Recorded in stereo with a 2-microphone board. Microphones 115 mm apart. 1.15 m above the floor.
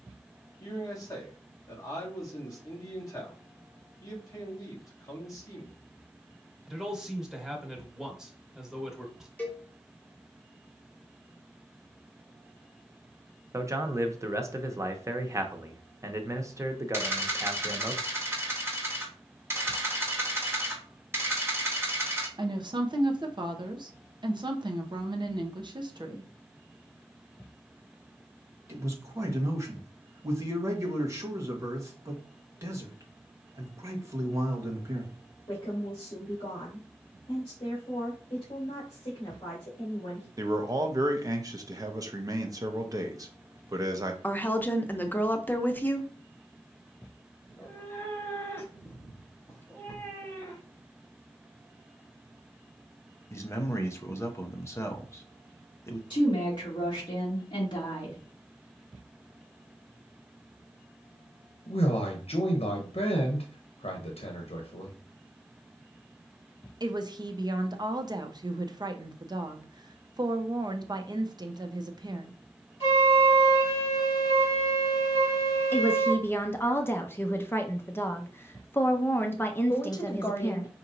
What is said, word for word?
Hearing I say that I was in this Indian town, he obtained leave to come and see me. And it all seems to happen at once, as though it were... So John lived the rest of his life very happily, and administered the government after a most... I know something of the Fathers, and something of Roman and English history. It was quite an ocean, with the irregular shores of earth, but desert, and frightfully wild in appearance. Wickham will soon be gone, and therefore it will not signify to anyone. They were all very anxious to have us remain several days, but as I... Are Helgen and the girl up there with you? These memories rose up of themselves. They were... Two Magter rushed in and died. Will I join thy band? Cried the tenor joyfully. It was he beyond all doubt who had frightened the dog, forewarned by instinct of his appearance. It was he beyond all doubt who had frightened the dog, forewarned by instinct of his appearance.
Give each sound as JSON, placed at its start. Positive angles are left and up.
{"t": 0.6, "sound": "a man speaking", "side_deg": 30, "distance_m": 1.5}
{"t": 6.7, "sound": "a man speaking", "side_deg": -5, "distance_m": 1.1}
{"t": 9.4, "sound": "a cowbell", "side_deg": 15, "distance_m": 1.0}
{"t": 13.5, "sound": "a man speaking", "side_deg": -25, "distance_m": 0.7}
{"t": 16.9, "sound": "a camera shutter", "side_deg": -20, "distance_m": 1.8}
{"t": 22.4, "sound": "a woman speaking", "side_deg": -40, "distance_m": 0.8}
{"t": 28.7, "sound": "a man speaking", "side_deg": -25, "distance_m": 1.2}
{"t": 35.5, "sound": "a woman speaking", "side_deg": 40, "distance_m": 3.0}
{"t": 40.4, "sound": "a man speaking", "side_deg": -30, "distance_m": 0.7}
{"t": 44.2, "sound": "a woman speaking", "side_deg": 15, "distance_m": 0.7}
{"t": 47.4, "sound": "a cat meowing", "side_deg": 20, "distance_m": 1.4}
{"t": 53.3, "sound": "a man speaking", "side_deg": 25, "distance_m": 0.7}
{"t": 56.1, "sound": "a woman speaking", "side_deg": 40, "distance_m": 1.7}
{"t": 61.7, "sound": "a man speaking", "side_deg": 60, "distance_m": 0.8}
{"t": 66.8, "sound": "a woman speaking", "side_deg": -40, "distance_m": 0.6}
{"t": 72.8, "sound": "a flute", "side_deg": 60, "distance_m": 2.5}
{"t": 75.7, "sound": "a woman speaking", "side_deg": 20, "distance_m": 0.6}
{"t": 79.7, "sound": "a woman speaking", "side_deg": 35, "distance_m": 0.9}